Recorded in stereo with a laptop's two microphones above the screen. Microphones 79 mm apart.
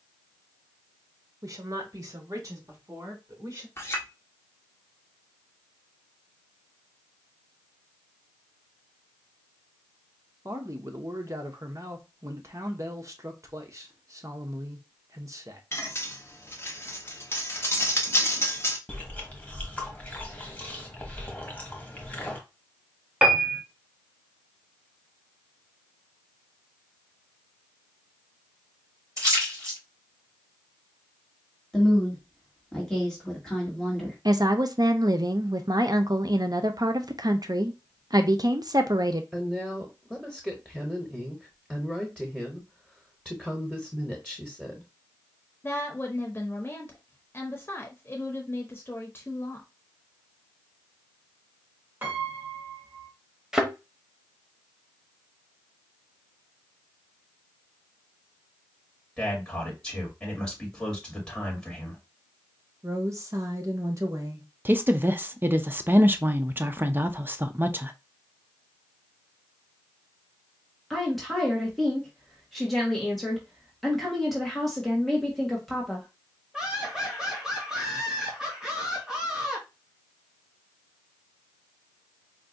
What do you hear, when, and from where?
1.4 s a woman speaking: 45° right (ahead or behind), 0.9 m
3.8 s a clink: 30° left (ahead or behind), 1.4 m
10.4 s a man speaking: 40° right (ahead or behind), 0.8 m
15.7 s cutlery clinking: 30° left (ahead or behind), 1.0 m
18.9 s chewing: 20° left (ahead or behind), 1.0 m
23.2 s a piano: 10° right (ahead or behind), 1.2 m
29.2 s a splash: 40° right (ahead or behind), 3.5 m
31.7 s a woman speaking: 5° left (ahead or behind), 1.8 m
34.2 s a woman speaking: 55° right (ahead or behind), 0.5 m
39.3 s a woman speaking: 5° right (ahead or behind), 0.7 m
45.6 s a woman speaking: 30° left (ahead or behind), 0.6 m
52.0 s a piano: 25° right (ahead or behind), 1.7 m
53.5 s a thud: 10° right (ahead or behind), 1.1 m
59.2 s a man speaking: 5° left (ahead or behind), 2 m
62.8 s a woman speaking: 40° right (ahead or behind), 1.1 m
64.7 s a woman speaking: 25° right (ahead or behind), 0.5 m
70.9 s a woman speaking: centre (ahead or behind), 1.3 m
76.5 s laughter: 10° right (ahead or behind), 1.1 m